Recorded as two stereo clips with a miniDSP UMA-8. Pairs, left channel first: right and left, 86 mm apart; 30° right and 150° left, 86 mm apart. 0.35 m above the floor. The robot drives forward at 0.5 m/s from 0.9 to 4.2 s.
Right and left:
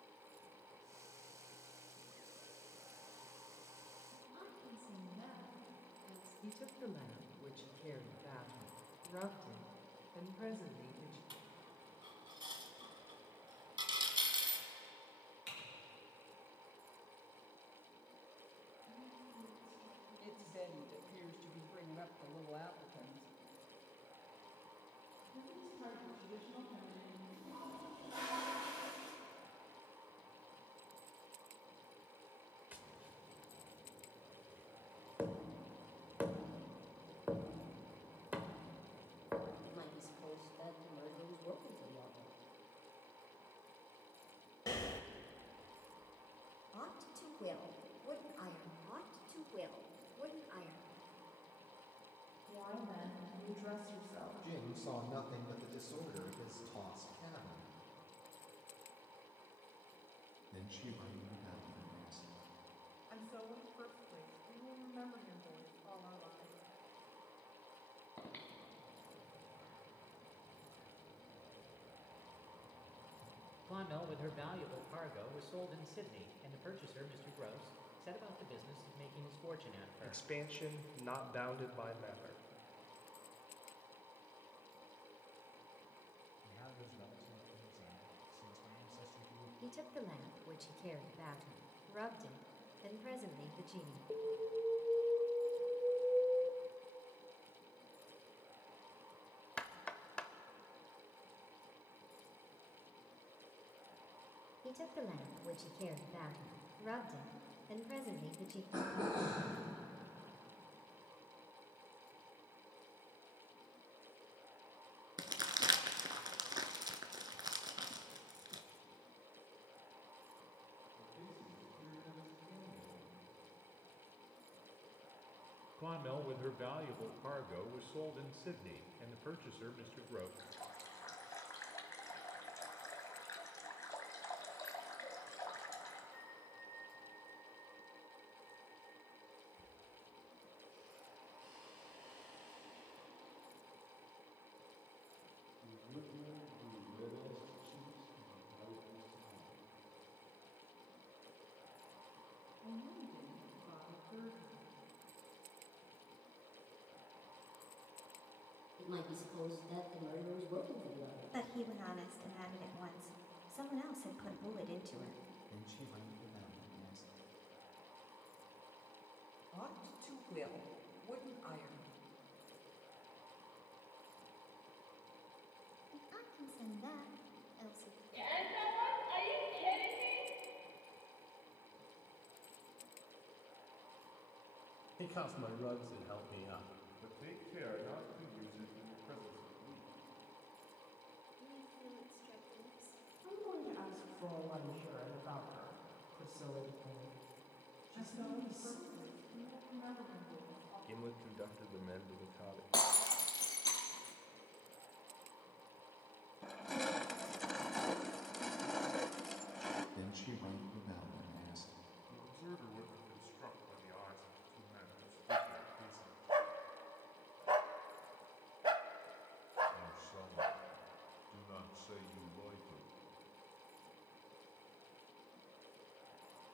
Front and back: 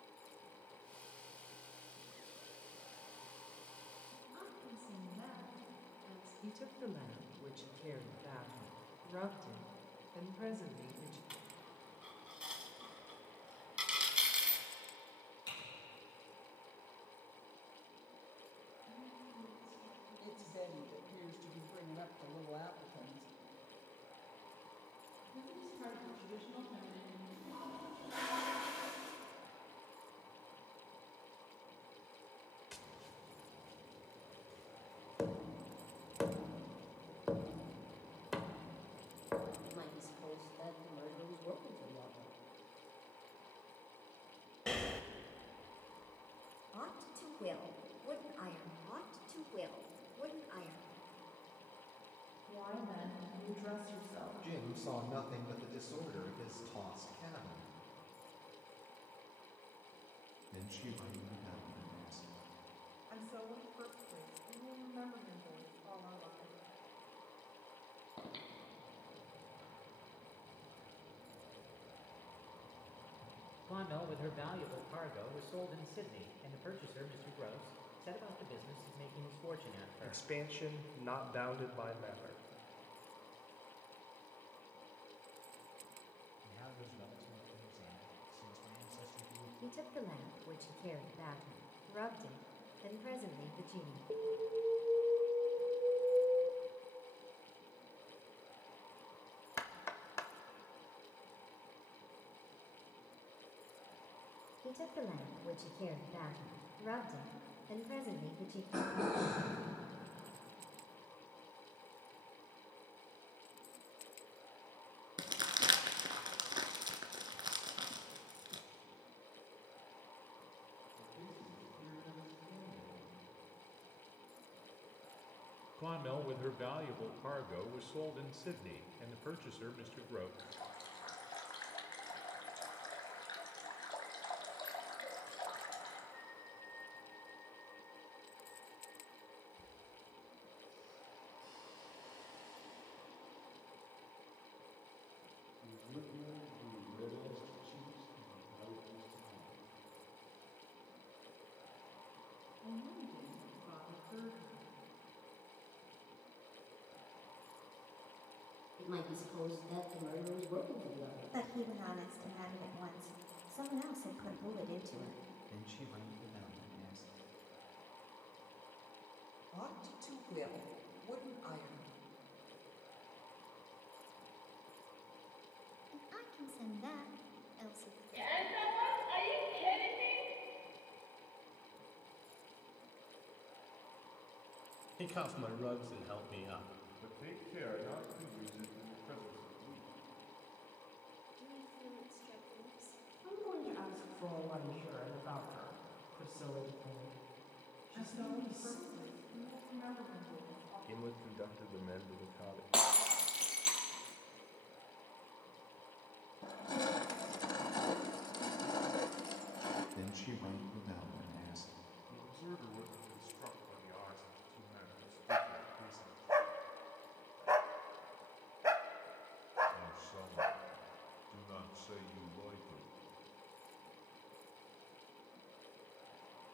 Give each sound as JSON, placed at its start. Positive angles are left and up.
{"t": 4.1, "sound": "a woman speaking", "azimuth_deg": 85, "distance_m": 4.0}
{"t": 6.4, "sound": "a woman speaking", "azimuth_deg": -145, "distance_m": 1.2}
{"t": 11.3, "sound": "a dropped coin", "azimuth_deg": 70, "distance_m": 1.3}
{"t": 15.5, "sound": "typing on a keyboard", "azimuth_deg": 0, "distance_m": 6.5}
{"t": 18.9, "sound": "a woman speaking", "azimuth_deg": 25, "distance_m": 6.5}
{"t": 20.2, "sound": "a woman speaking", "azimuth_deg": -20, "distance_m": 1.5}
{"t": 25.2, "sound": "a woman speaking", "azimuth_deg": 65, "distance_m": 5.5}
{"t": 27.3, "sound": "a toilet flushing", "azimuth_deg": 60, "distance_m": 4.5}
{"t": 32.7, "sound": "tapping", "azimuth_deg": 65, "distance_m": 1.1}
{"t": 39.6, "sound": "a woman speaking", "azimuth_deg": -65, "distance_m": 1.9}
{"t": 44.7, "sound": "breathing", "azimuth_deg": -110, "distance_m": 1.1}
{"t": 46.7, "sound": "a woman speaking", "azimuth_deg": -85, "distance_m": 1.7}
{"t": 48.9, "sound": "a woman speaking", "azimuth_deg": 35, "distance_m": 1.4}
{"t": 52.5, "sound": "a woman speaking", "azimuth_deg": 35, "distance_m": 5.5}
{"t": 54.4, "sound": "a man speaking", "azimuth_deg": -90, "distance_m": 1.5}
{"t": 60.5, "sound": "a man speaking", "azimuth_deg": 100, "distance_m": 3.0}
{"t": 63.1, "sound": "a woman speaking", "azimuth_deg": -165, "distance_m": 1.3}
{"t": 68.2, "sound": "breathing", "azimuth_deg": -30, "distance_m": 2.0}
{"t": 73.7, "sound": "a man speaking", "azimuth_deg": 10, "distance_m": 1.0}
{"t": 80.0, "sound": "a man speaking", "azimuth_deg": -45, "distance_m": 0.9}
{"t": 86.4, "sound": "a man speaking", "azimuth_deg": -60, "distance_m": 1.8}
{"t": 89.6, "sound": "a woman speaking", "azimuth_deg": 5, "distance_m": 0.9}
{"t": 94.1, "sound": "an alarm", "azimuth_deg": 160, "distance_m": 1.1}
{"t": 99.6, "sound": "knocking", "azimuth_deg": -25, "distance_m": 0.7}
{"t": 104.6, "sound": "a woman speaking", "azimuth_deg": -5, "distance_m": 1.0}
{"t": 108.7, "sound": "throat clearing", "azimuth_deg": 60, "distance_m": 6.0}
{"t": 115.2, "sound": "crumpling", "azimuth_deg": 125, "distance_m": 1.0}
{"t": 121.0, "sound": "a man speaking", "azimuth_deg": -5, "distance_m": 7.0}
{"t": 125.8, "sound": "a man speaking", "azimuth_deg": 80, "distance_m": 0.8}
{"t": 130.4, "sound": "a running tap", "azimuth_deg": -45, "distance_m": 1.3}
{"t": 136.1, "sound": "a bell", "azimuth_deg": 40, "distance_m": 4.0}
{"t": 139.5, "sound": "a squeak", "azimuth_deg": 10, "distance_m": 3.0}
{"t": 145.6, "sound": "a man speaking", "azimuth_deg": 75, "distance_m": 5.5}
{"t": 152.6, "sound": "a woman speaking", "azimuth_deg": 90, "distance_m": 4.5}
{"t": 158.8, "sound": "a woman speaking", "azimuth_deg": 75, "distance_m": 3.5}
{"t": 161.3, "sound": "a woman speaking", "azimuth_deg": 175, "distance_m": 1.3}
{"t": 165.5, "sound": "a man speaking", "azimuth_deg": -100, "distance_m": 1.9}
{"t": 169.5, "sound": "a woman speaking", "azimuth_deg": -30, "distance_m": 2.0}
{"t": 175.9, "sound": "a woman speaking", "azimuth_deg": -120, "distance_m": 1.2}
{"t": 178.1, "sound": "a shout", "azimuth_deg": 85, "distance_m": 6.5}
{"t": 185.0, "sound": "a man speaking", "azimuth_deg": -120, "distance_m": 1.6}
{"t": 187.0, "sound": "a man speaking", "azimuth_deg": 35, "distance_m": 2.5}
{"t": 191.4, "sound": "a woman speaking", "azimuth_deg": -50, "distance_m": 1.5}
{"t": 193.2, "sound": "a woman speaking", "azimuth_deg": 45, "distance_m": 3.5}
{"t": 197.9, "sound": "a woman speaking", "azimuth_deg": 85, "distance_m": 5.5}
{"t": 200.9, "sound": "a man speaking", "azimuth_deg": -15, "distance_m": 0.8}
{"t": 202.7, "sound": "breaking glass", "azimuth_deg": -130, "distance_m": 1.3}
{"t": 206.4, "sound": "crushing", "azimuth_deg": -5, "distance_m": 0.7}
{"t": 209.9, "sound": "a man speaking", "azimuth_deg": -70, "distance_m": 1.9}
{"t": 212.1, "sound": "a man speaking", "azimuth_deg": -35, "distance_m": 2.0}
{"t": 215.3, "sound": "a dog barking", "azimuth_deg": 100, "distance_m": 0.6}
{"t": 219.7, "sound": "a man speaking", "azimuth_deg": -60, "distance_m": 1.2}